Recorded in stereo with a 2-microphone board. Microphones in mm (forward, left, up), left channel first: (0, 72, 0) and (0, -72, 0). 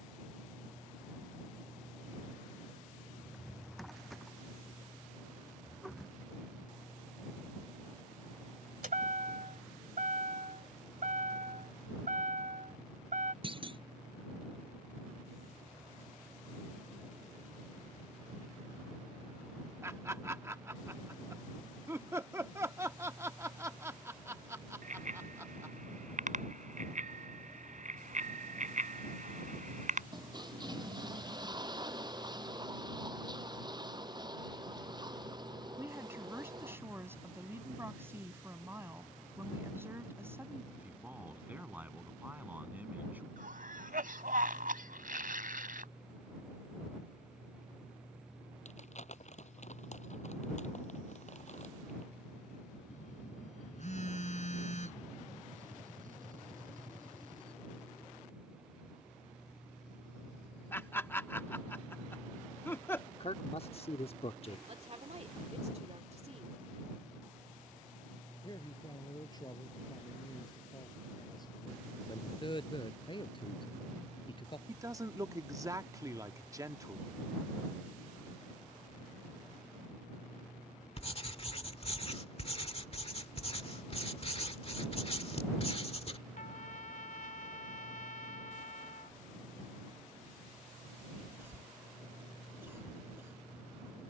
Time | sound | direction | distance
3.2 | a drawer | centre (ahead or behind) | ?
8.8 | a chime | 70° right (ahead or behind) | ?
13.4 | a clunk | 40° right (ahead or behind) | ?
19.8 | laughter | 20° right (ahead or behind) | ?
24.8 | a bicycle bell | 60° right (ahead or behind) | ?
30.1 | a toilet flushing | 30° right (ahead or behind) | ?
35.8 | a woman speaking | 15° right (ahead or behind) | ?
40.7 | a man speaking | 10° right (ahead or behind) | ?
43.4 | a cough | 75° right (ahead or behind) | ?
48.6 | crumpling | 55° left (ahead or behind) | ?
52.9 | a phone buzzing | 55° left (ahead or behind) | ?
55.5 | a gunshot | 65° right (ahead or behind) | ?
60.7 | laughter | 15° left (ahead or behind) | ?
63.2 | a man speaking | 45° left (ahead or behind) | ?
64.7 | a woman speaking | 45° right (ahead or behind) | ?
68.4 | a man speaking | 30° left (ahead or behind) | ?
72.1 | a man speaking | 35° left (ahead or behind) | ?
74.7 | a man speaking | 25° right (ahead or behind) | ?
81.0 | writing | 45° left (ahead or behind) | ?
86.3 | a trumpet | 70° left (ahead or behind) | ?
91.4 | a cough | 15° right (ahead or behind) | ?